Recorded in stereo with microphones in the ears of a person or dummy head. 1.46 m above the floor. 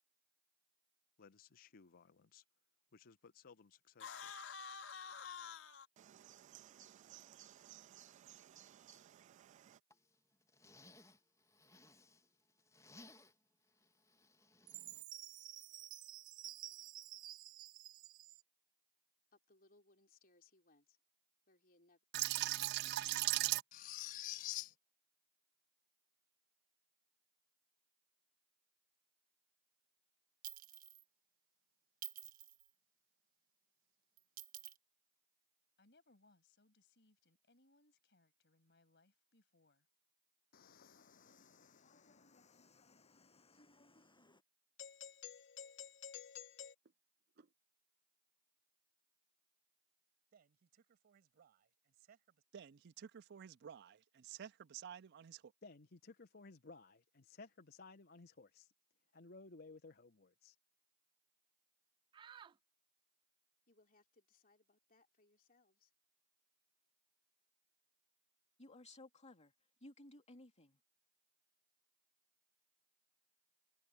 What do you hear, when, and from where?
1.2 s a man speaking: 60° left (ahead or behind)
4.0 s a scream: 85° left
6.0 s a bird: 45° right (ahead or behind)
9.9 s a zipper: 20° left (ahead or behind)
14.7 s a chime: 30° right (ahead or behind)
19.3 s a woman speaking: 55° left (ahead or behind)
22.1 s dripping: 65° right (ahead or behind)
23.7 s cutlery clinking: 55° left (ahead or behind)
30.4 s a clink: 50° right (ahead or behind)
35.8 s a woman speaking: 65° left (ahead or behind)
40.5 s footsteps: 65° left (ahead or behind); by 44.4 s 30° left (ahead or behind)
44.8 s a doorbell: 70° left (ahead or behind)
46.9 s dishes clattering: 65° right (ahead or behind)
50.3 s a man speaking: 60° right (ahead or behind)
52.5 s a man speaking: 65° right (ahead or behind)
55.6 s a man speaking: 55° left (ahead or behind)
62.1 s a shout: 30° right (ahead or behind)
63.7 s a woman speaking: 55° left (ahead or behind)
68.6 s a woman speaking: 40° left (ahead or behind)